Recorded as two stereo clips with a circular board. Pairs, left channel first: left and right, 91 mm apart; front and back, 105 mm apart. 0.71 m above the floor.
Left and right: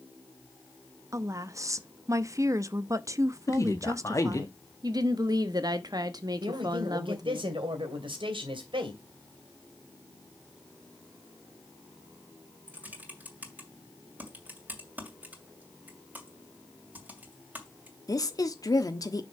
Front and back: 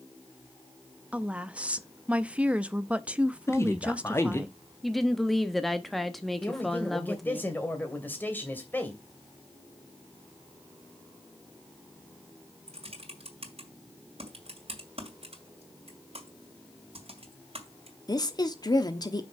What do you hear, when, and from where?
1.1 s a woman speaking: 110° right, 0.5 m
3.5 s a man speaking: 55° left, 1.4 m
4.8 s a woman speaking: 90° right, 1.0 m
6.4 s a man speaking: 70° right, 2.5 m
12.7 s typing on a keyboard: 160° right, 2 m
18.1 s a woman speaking: 45° left, 1.1 m